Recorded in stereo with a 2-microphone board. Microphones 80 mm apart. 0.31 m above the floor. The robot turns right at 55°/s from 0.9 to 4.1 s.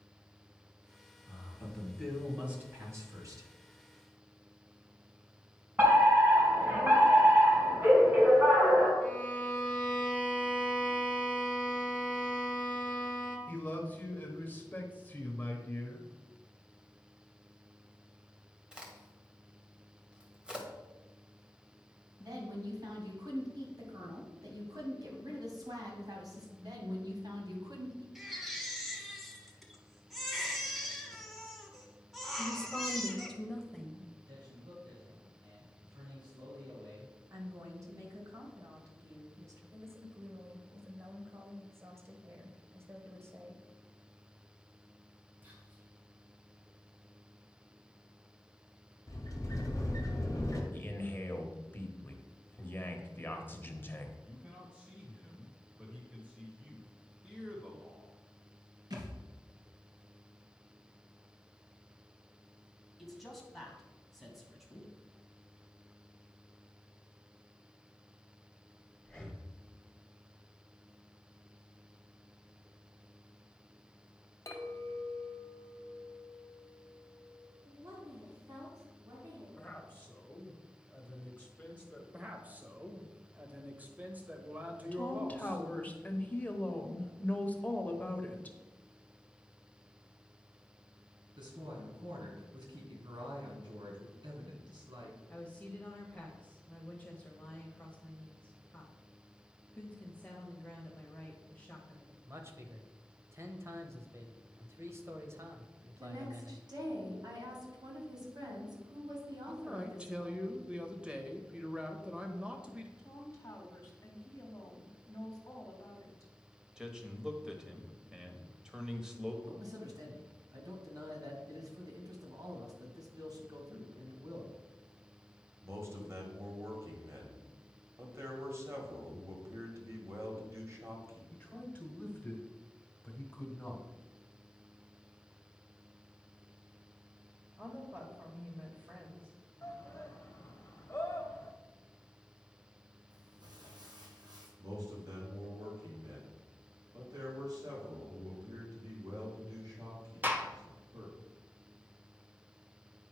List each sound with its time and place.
1.3 s a man speaking: 135° left, 2 m; by 3.5 s 105° right, 2 m
5.8 s a fire alarm: 25° right (ahead or behind), 3.5 m
9.0 s a violin: 15° left (ahead or behind), 1.0 m
13.5 s a man speaking: 25° left (ahead or behind), 1.0 m
18.7 s a crack: 10° right (ahead or behind), 1.4 m
22.2 s a woman speaking: 55° right (ahead or behind), 2 m
26.6 s a woman speaking: 55° right (ahead or behind), 2 m
28.1 s a baby crying: centre (ahead or behind), 1.3 m
32.4 s a woman speaking: 5° left (ahead or behind), 1.0 m
34.2 s a man speaking: 70° right (ahead or behind), 3 m
37.3 s a woman speaking: 40° right (ahead or behind), 2 m
39.7 s a woman speaking: 35° right (ahead or behind), 1.1 m
45.4 s whispering: 20° right (ahead or behind), 2.5 m
49.1 s a sliding door: 45° left (ahead or behind), 1.5 m
50.7 s a man speaking: 25° left (ahead or behind), 1.0 m
54.2 s a man speaking: 15° right (ahead or behind), 1.5 m
58.9 s a thud: 60° right (ahead or behind), 1.7 m
63.0 s a man speaking: centre (ahead or behind), 1.9 m
69.0 s breathing: 10° left (ahead or behind), 1.1 m
74.5 s a clink: 40° left (ahead or behind), 1.1 m
77.7 s a woman speaking: 40° right (ahead or behind), 2.5 m
79.6 s a man speaking: 20° left (ahead or behind), 1.0 m
82.1 s a man speaking: 20° right (ahead or behind), 1.0 m
84.9 s a woman speaking: 20° left (ahead or behind), 0.9 m
91.4 s a woman speaking: 70° right (ahead or behind), 4 m
95.3 s a woman speaking: 15° left (ahead or behind), 1.1 m
102.3 s a man speaking: 35° right (ahead or behind), 1.0 m
106.0 s a woman speaking: 55° right (ahead or behind), 2.5 m
109.5 s a man speaking: 15° right (ahead or behind), 0.9 m
113.0 s a woman speaking: 35° left (ahead or behind), 1.6 m
116.8 s a man speaking: 10° right (ahead or behind), 1.1 m
119.5 s a man speaking: 55° right (ahead or behind), 2 m
125.6 s a man speaking: 35° right (ahead or behind), 1.6 m
131.3 s a man speaking: 15° left (ahead or behind), 1.7 m
137.6 s a woman speaking: 20° right (ahead or behind), 1.4 m
139.6 s a shout: 35° left (ahead or behind), 1.2 m
143.1 s crumpling: 65° right (ahead or behind), 2 m
144.6 s a man speaking: 50° right (ahead or behind), 3 m
150.2 s a gunshot: 25° right (ahead or behind), 1.0 m